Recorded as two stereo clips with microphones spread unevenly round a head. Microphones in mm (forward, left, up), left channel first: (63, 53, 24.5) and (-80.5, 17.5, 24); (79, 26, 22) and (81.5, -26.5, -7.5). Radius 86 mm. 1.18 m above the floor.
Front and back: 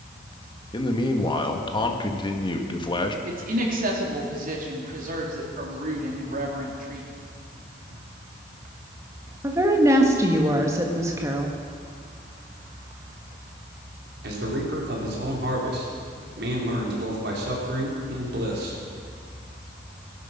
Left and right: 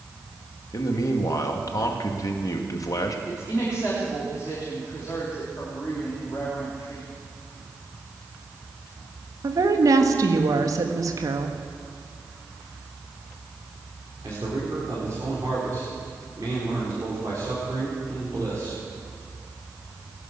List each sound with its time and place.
0.7 s a man speaking: 75° left, 1.7 m
3.2 s a woman speaking: 170° left, 3 m
9.4 s a woman speaking: 90° right, 1.5 m
14.2 s a man speaking: 145° right, 3.5 m